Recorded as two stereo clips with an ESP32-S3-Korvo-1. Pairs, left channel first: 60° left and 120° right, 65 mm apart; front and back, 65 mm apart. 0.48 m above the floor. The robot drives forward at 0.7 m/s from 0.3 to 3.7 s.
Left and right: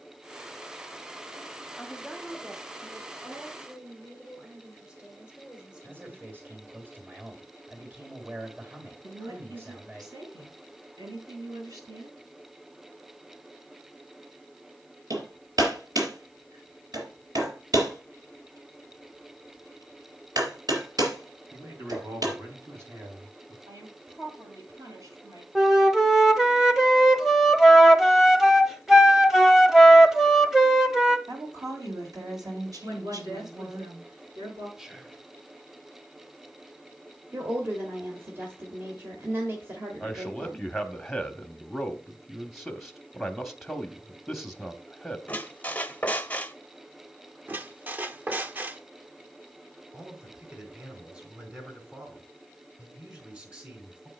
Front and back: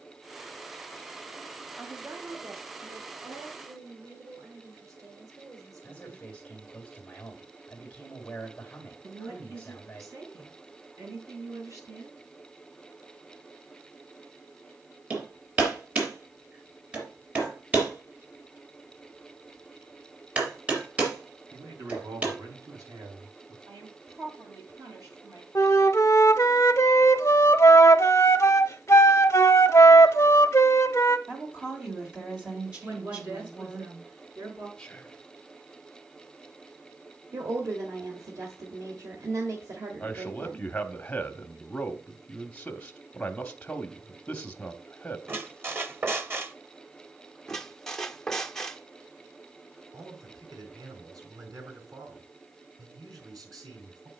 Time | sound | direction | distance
1.8 | a woman speaking | 140° left | 1.3 m
5.8 | a man speaking | 70° right | 2 m
9.0 | a woman speaking | 140° right | 5 m
15.1 | hammering | 110° right | 4 m
21.5 | a man speaking | 170° right | 3 m
23.7 | a woman speaking | 160° right | 7.5 m
25.6 | a flute | 35° right | 0.7 m
31.3 | a woman speaking | 110° right | 3.5 m
32.8 | a woman speaking | 125° right | 5.5 m
34.8 | whispering | 50° right | 1.3 m
37.3 | a woman speaking | 170° right | 1.5 m
40.0 | a man speaking | 35° right | 1.0 m
45.3 | a squeak | 130° left | 0.8 m
47.5 | a squeak | 80° right | 0.7 m
49.9 | a man speaking | 165° left | 3.5 m